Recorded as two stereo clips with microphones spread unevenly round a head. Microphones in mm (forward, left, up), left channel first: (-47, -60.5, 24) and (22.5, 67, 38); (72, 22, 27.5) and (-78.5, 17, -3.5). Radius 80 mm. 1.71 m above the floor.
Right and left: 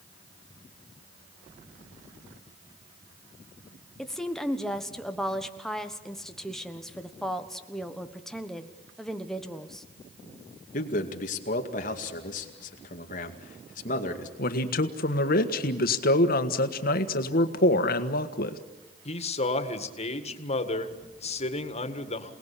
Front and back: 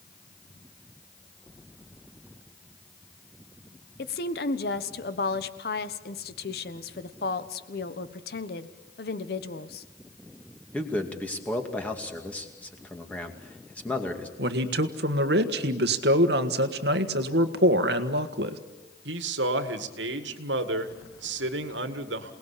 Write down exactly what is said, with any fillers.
It seemed unjust to abolish pious institutions for the faults, real or pretended, of individuals. "Do good to be spoilt by house service," said Colonel Graham. "His mother is—" "What he took from the rich he bestowed on such knights as were poor and luckless. He saw his aged mother sitting under the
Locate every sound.
4.0 s a woman speaking: 30° right, 1.3 m
10.7 s a man speaking: 80° right, 2.5 m
14.4 s a man speaking: 145° right, 1.5 m
19.1 s a man speaking: 165° right, 2.0 m